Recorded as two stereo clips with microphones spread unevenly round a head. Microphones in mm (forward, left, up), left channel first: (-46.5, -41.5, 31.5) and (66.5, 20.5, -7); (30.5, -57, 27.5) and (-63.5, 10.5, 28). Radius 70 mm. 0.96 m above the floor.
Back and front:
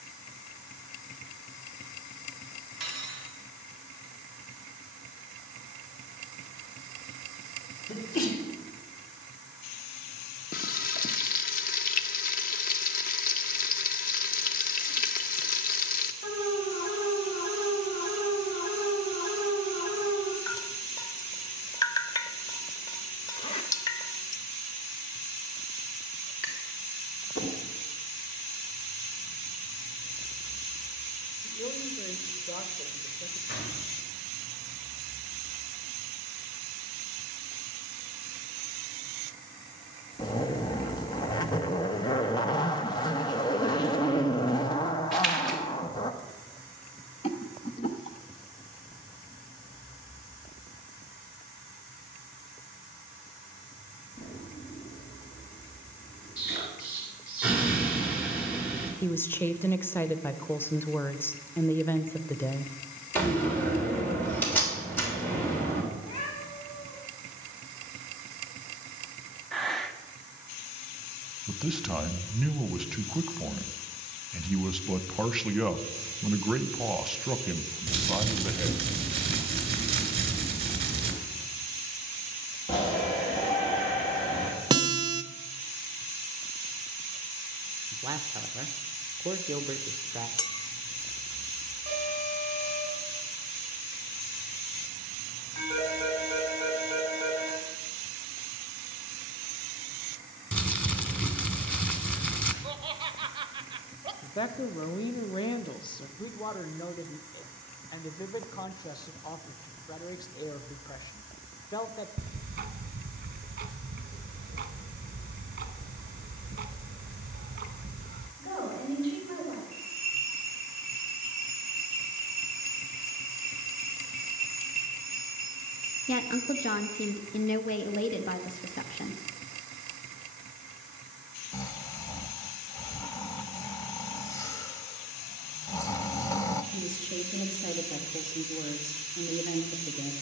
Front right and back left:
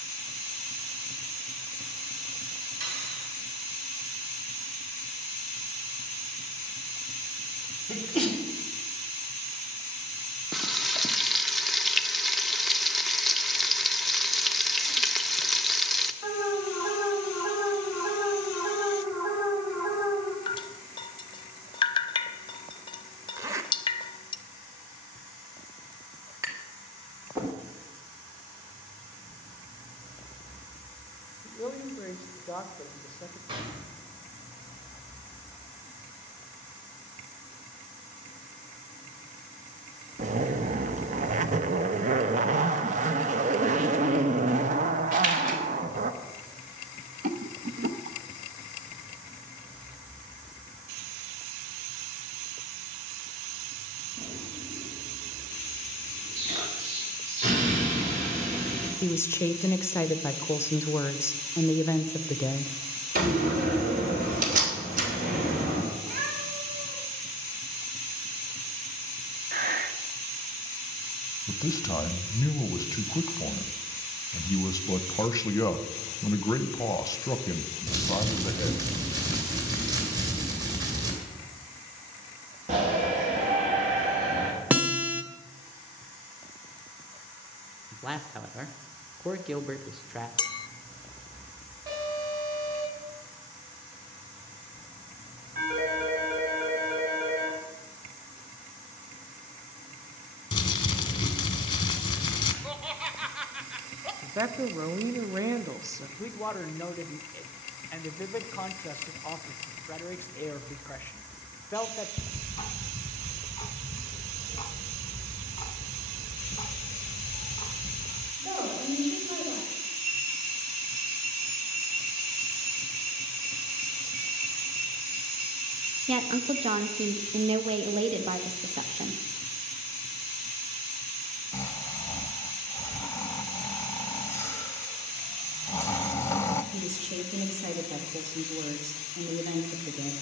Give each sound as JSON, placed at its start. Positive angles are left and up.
{"t": 2.8, "sound": "cutlery clinking", "azimuth_deg": 120, "distance_m": 4.0}
{"t": 7.9, "sound": "a sneeze", "azimuth_deg": -130, "distance_m": 2.5}
{"t": 10.5, "sound": "frying", "azimuth_deg": -125, "distance_m": 0.9}
{"t": 16.2, "sound": "an alarm", "azimuth_deg": -140, "distance_m": 3.0}
{"t": 20.5, "sound": "dripping", "azimuth_deg": -85, "distance_m": 0.6}
{"t": 23.4, "sound": "a zipper", "azimuth_deg": -160, "distance_m": 0.9}
{"t": 26.4, "sound": "tapping", "azimuth_deg": -150, "distance_m": 2.5}
{"t": 31.4, "sound": "a man speaking", "azimuth_deg": -115, "distance_m": 1.6}
{"t": 33.5, "sound": "a gunshot", "azimuth_deg": -165, "distance_m": 3.0}
{"t": 40.2, "sound": "a zipper", "azimuth_deg": 145, "distance_m": 0.8}
{"t": 45.1, "sound": "a splash", "azimuth_deg": 120, "distance_m": 2.0}
{"t": 47.2, "sound": "a rattle", "azimuth_deg": 155, "distance_m": 0.7}
{"t": 54.2, "sound": "a drawer", "azimuth_deg": -170, "distance_m": 5.5}
{"t": 56.4, "sound": "an explosion", "azimuth_deg": 110, "distance_m": 2.5}
{"t": 59.0, "sound": "a woman speaking", "azimuth_deg": -55, "distance_m": 0.7}
{"t": 63.1, "sound": "a door slam", "azimuth_deg": 130, "distance_m": 3.0}
{"t": 66.0, "sound": "a cat meowing", "azimuth_deg": 160, "distance_m": 3.0}
{"t": 69.5, "sound": "breathing", "azimuth_deg": 130, "distance_m": 0.7}
{"t": 71.5, "sound": "a man speaking", "azimuth_deg": -20, "distance_m": 0.8}
{"t": 77.9, "sound": "crumpling", "azimuth_deg": 80, "distance_m": 2.0}
{"t": 82.7, "sound": "a shout", "azimuth_deg": 145, "distance_m": 3.0}
{"t": 84.7, "sound": "a guitar", "azimuth_deg": 70, "distance_m": 0.7}
{"t": 87.9, "sound": "a man speaking", "azimuth_deg": 55, "distance_m": 0.6}
{"t": 90.4, "sound": "a clink", "azimuth_deg": -90, "distance_m": 0.7}
{"t": 91.9, "sound": "an alarm", "azimuth_deg": 80, "distance_m": 4.0}
{"t": 95.5, "sound": "a phone ringing", "azimuth_deg": 150, "distance_m": 5.5}
{"t": 100.5, "sound": "crumpling", "azimuth_deg": -80, "distance_m": 1.2}
{"t": 102.6, "sound": "laughter", "azimuth_deg": 60, "distance_m": 0.9}
{"t": 104.2, "sound": "a woman speaking", "azimuth_deg": 160, "distance_m": 0.7}
{"t": 106.2, "sound": "a man speaking", "azimuth_deg": -85, "distance_m": 0.7}
{"t": 112.2, "sound": "ticking", "azimuth_deg": 25, "distance_m": 0.9}
{"t": 118.4, "sound": "a woman speaking", "azimuth_deg": -175, "distance_m": 6.0}
{"t": 119.7, "sound": "a bell", "azimuth_deg": 120, "distance_m": 5.0}
{"t": 126.1, "sound": "a woman speaking", "azimuth_deg": 170, "distance_m": 1.1}
{"t": 131.5, "sound": "snoring", "azimuth_deg": -75, "distance_m": 0.7}
{"t": 136.7, "sound": "a woman speaking", "azimuth_deg": 170, "distance_m": 2.0}